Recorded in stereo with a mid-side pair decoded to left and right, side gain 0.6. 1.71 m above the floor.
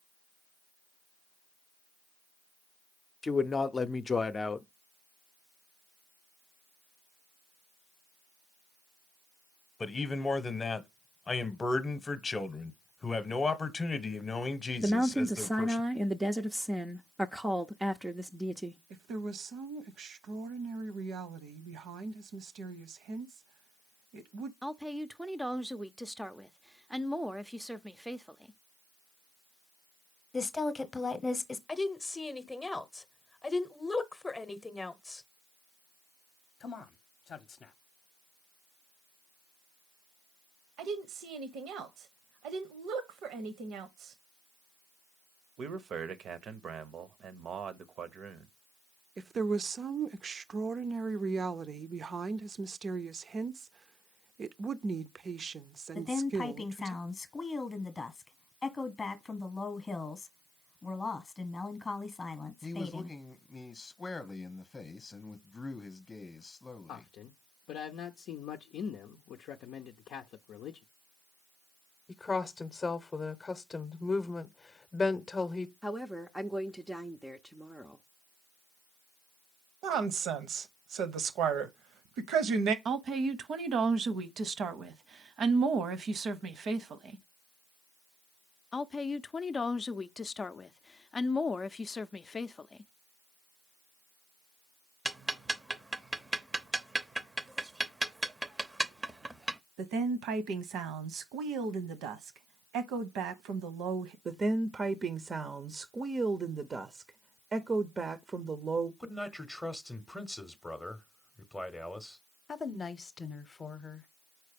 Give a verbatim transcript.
She would not let me draw it out. But even more than that, I am burdened for children who have no opportunity of knowing Jesus. The mountains of Sinai and the desert of sin are called after this deity. If there was some extraordinary reality behind his mysterious hints, it would... I'll pay you twenty dollars a week to start with, and more if you serve me faithfully. This delicate politeness is... I didn't see anything else. I didn't look for anything else. Come on, shouted Snap. I didn't see anything else. I didn't look for anything else. We refer to Captain Bramble and Maud the Quadroon. If there was some extraordinary reality behind his mysterious hints, it would need patience and skill. The thin piping sounds squealed in the dusk, echoed back from the low hills, were lost in melancholy silence. He fading. was looking me squarely in the face and withdrew his gaze slowly. Often, but I have not seen much in them which recommended the Catholic religion. He crossed himself with an accustomed movement, bent till he... However, I'm going to dine there tomorrow. Nonsense, said the squire. Because you na- I'll pay you twenty dollars a week to start with, and more if you serve me faithfully. I'll pay you twenty dollars a week to start with, and more if you serve me faithfully. The thin piping sounds squealed in the dusk, echoed back from the low... The thin piping sounds squealed in the dusk, echoed back from the low... Put not your trust in princes, brother, replied Alice. Have a nice dinner for her.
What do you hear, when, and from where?
3.2 s a man speaking: 25° left, 0.7 m
9.8 s a man speaking: 20° left, 1.0 m
14.8 s a woman speaking: 10° right, 0.5 m
18.9 s a woman speaking: 60° right, 0.9 m
24.6 s a woman speaking: 5° right, 0.6 m
30.3 s a woman speaking: 20° left, 1.0 m
31.7 s a woman speaking: 15° left, 0.9 m
36.6 s a man speaking: 35° left, 0.8 m
40.8 s a woman speaking: 65° right, 0.9 m
45.6 s a man speaking: 45° right, 0.7 m
49.2 s a woman speaking: 35° right, 0.6 m
56.0 s a woman speaking: 20° left, 1.1 m
62.6 s a man speaking: 15° left, 1.0 m
66.9 s a man speaking: 55° left, 0.5 m
72.1 s a woman speaking: 15° left, 0.8 m
75.8 s a woman speaking: 5° right, 0.5 m
79.8 s a woman speaking: 60° right, 0.9 m
82.8 s a woman speaking: 50° right, 0.8 m
88.7 s a woman speaking: 25° left, 0.5 m
95.0 s ticking: 15° right, 0.7 m
99.8 s a woman speaking: 70° right, 1.0 m
104.2 s a woman speaking: 30° right, 0.7 m
109.0 s a man speaking: 5° left, 0.8 m
112.5 s a woman speaking: 25° left, 0.9 m